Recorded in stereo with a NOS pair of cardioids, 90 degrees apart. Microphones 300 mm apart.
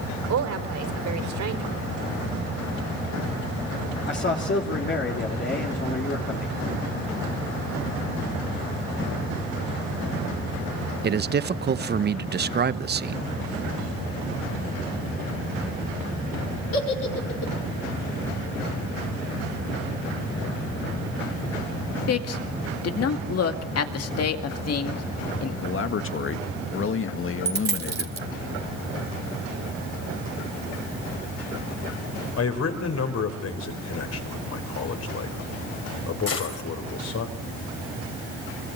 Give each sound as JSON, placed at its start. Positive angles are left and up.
{"t": 0.3, "sound": "a woman speaking", "azimuth_deg": -65, "distance_m": 4.5}
{"t": 4.1, "sound": "a man speaking", "azimuth_deg": 35, "distance_m": 2.5}
{"t": 11.0, "sound": "a man speaking", "azimuth_deg": -35, "distance_m": 0.9}
{"t": 16.7, "sound": "a giggle", "azimuth_deg": 60, "distance_m": 4.5}
{"t": 22.1, "sound": "a man speaking", "azimuth_deg": 55, "distance_m": 2.0}
{"t": 25.6, "sound": "a man speaking", "azimuth_deg": 45, "distance_m": 1.6}
{"t": 27.4, "sound": "a dropped coin", "azimuth_deg": -35, "distance_m": 2.0}
{"t": 32.4, "sound": "a man speaking", "azimuth_deg": 55, "distance_m": 4.0}
{"t": 36.3, "sound": "a gunshot", "azimuth_deg": 50, "distance_m": 4.0}